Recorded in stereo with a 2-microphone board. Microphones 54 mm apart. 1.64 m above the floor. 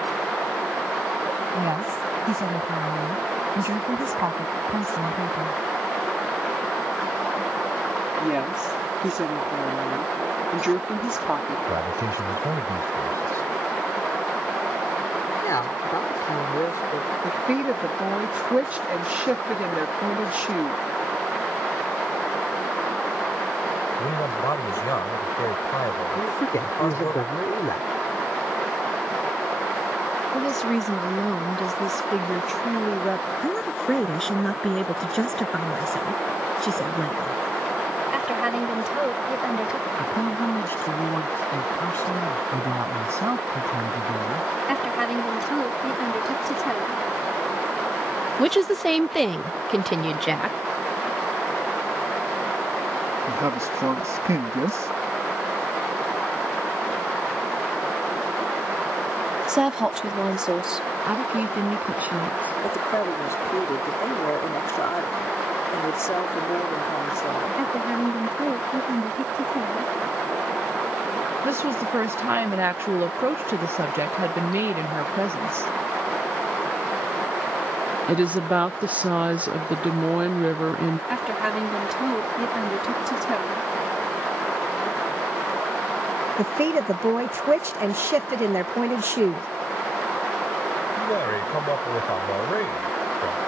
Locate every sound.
1.5 s a woman speaking: 70° right (ahead or behind)
8.2 s a woman speaking: 15° right (ahead or behind)
11.7 s a man speaking: 80° right
15.4 s a man speaking: 75° left (ahead or behind)
17.2 s a woman speaking: 25° right (ahead or behind)
24.0 s a man speaking: 85° left
26.1 s a man speaking: 70° left (ahead or behind)
30.3 s a woman speaking: 5° left (ahead or behind)
33.4 s a woman speaking: 10° left (ahead or behind)
38.1 s a woman speaking: 15° right (ahead or behind)
40.0 s a woman speaking: 40° left (ahead or behind)
42.5 s a man speaking: 60° right (ahead or behind)
44.7 s a woman speaking: centre (ahead or behind)
48.4 s a woman speaking: 5° left (ahead or behind)
53.3 s a man speaking: 70° right (ahead or behind)
59.5 s a woman speaking: 15° right (ahead or behind)
61.1 s a woman speaking: 30° right (ahead or behind)
62.6 s a woman speaking: 60° left (ahead or behind)
67.6 s a woman speaking: 25° right (ahead or behind)
71.4 s a woman speaking: 50° right (ahead or behind)
78.1 s a woman speaking: 25° right (ahead or behind)
81.1 s a woman speaking: 10° right (ahead or behind)
86.4 s a woman speaking: 50° right (ahead or behind)
91.0 s a man speaking: 55° left (ahead or behind)